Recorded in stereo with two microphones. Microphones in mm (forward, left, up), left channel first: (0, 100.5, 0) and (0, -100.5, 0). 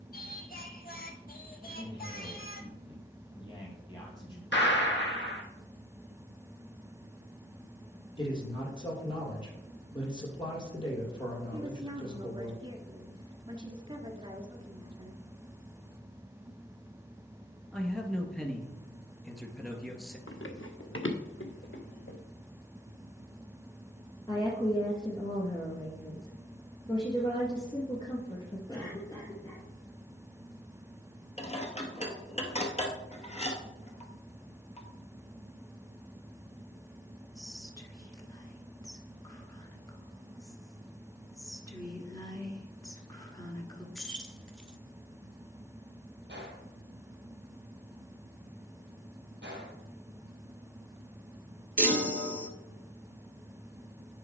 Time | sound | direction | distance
0.1 | singing | 50° left (ahead or behind) | 0.9 m
1.6 | a man speaking | 25° left (ahead or behind) | 3.5 m
4.5 | a gunshot | 60° left (ahead or behind) | 1.4 m
8.2 | a man speaking | 25° left (ahead or behind) | 3 m
11.5 | a woman speaking | 20° right (ahead or behind) | 1.3 m
17.7 | a man speaking | 5° left (ahead or behind) | 1.5 m
20.3 | running footsteps | 75° left (ahead or behind) | 1.4 m
24.3 | a woman speaking | 25° left (ahead or behind) | 1.7 m
28.7 | a cough | 20° left (ahead or behind) | 1.6 m
31.4 | dishes clattering | 35° left (ahead or behind) | 1.5 m
37.4 | whispering | 15° left (ahead or behind) | 1.3 m
44.0 | keys jangling | 5° left (ahead or behind) | 0.8 m
46.3 | a gunshot | 60° right (ahead or behind) | 2.5 m
51.8 | a chime | 45° right (ahead or behind) | 0.8 m